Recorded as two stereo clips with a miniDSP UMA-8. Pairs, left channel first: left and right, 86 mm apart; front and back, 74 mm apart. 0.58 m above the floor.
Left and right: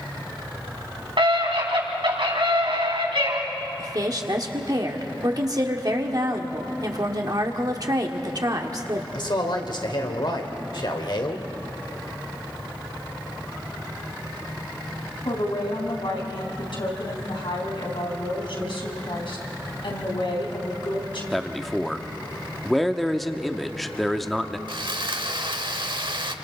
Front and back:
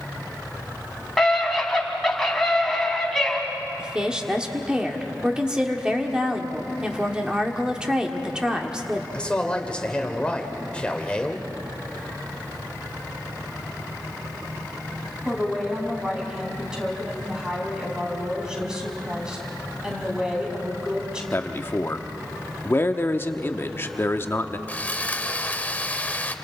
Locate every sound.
1.2 s a scream: 85° right, 4 m
3.8 s a woman speaking: 105° right, 1.8 m
9.1 s a man speaking: 75° left, 2.5 m
15.2 s a woman speaking: 100° left, 4 m
21.3 s a man speaking: straight ahead, 1.0 m
24.7 s sawing: 65° right, 0.9 m